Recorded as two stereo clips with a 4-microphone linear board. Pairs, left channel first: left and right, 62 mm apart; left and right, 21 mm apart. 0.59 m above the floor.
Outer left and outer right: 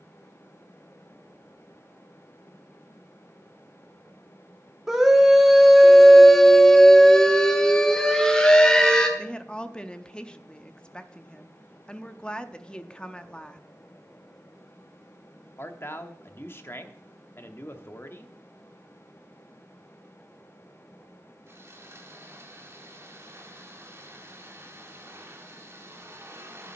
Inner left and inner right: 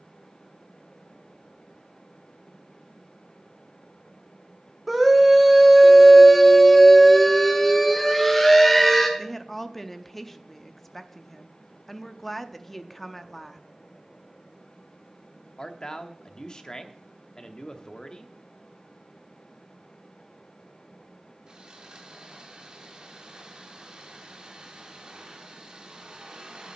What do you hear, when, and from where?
4.9 s a scream: 10° right (ahead or behind), 0.9 m; by 9.1 s 15° left (ahead or behind), 1.9 m
9.2 s a woman speaking: 15° left (ahead or behind), 0.6 m
15.6 s a man speaking: 40° left (ahead or behind), 0.9 m
21.5 s sawing: 45° right (ahead or behind), 1.7 m